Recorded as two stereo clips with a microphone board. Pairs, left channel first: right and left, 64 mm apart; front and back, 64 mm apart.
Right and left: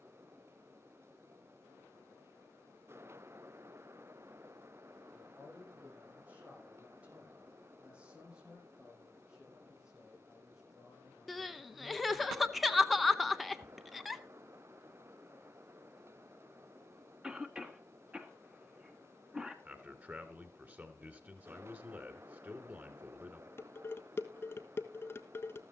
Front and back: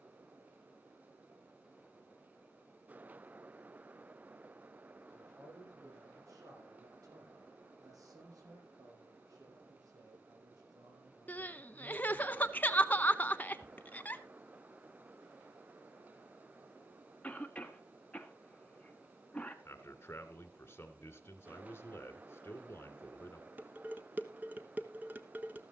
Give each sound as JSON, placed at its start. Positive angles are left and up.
{"t": 5.1, "sound": "a man speaking", "azimuth_deg": 155, "distance_m": 9.5}
{"t": 11.3, "sound": "crying", "azimuth_deg": 5, "distance_m": 0.7}
{"t": 17.2, "sound": "a cough", "azimuth_deg": 40, "distance_m": 1.6}
{"t": 19.6, "sound": "a man speaking", "azimuth_deg": 35, "distance_m": 2.0}
{"t": 23.6, "sound": "dishes clattering", "azimuth_deg": -125, "distance_m": 1.2}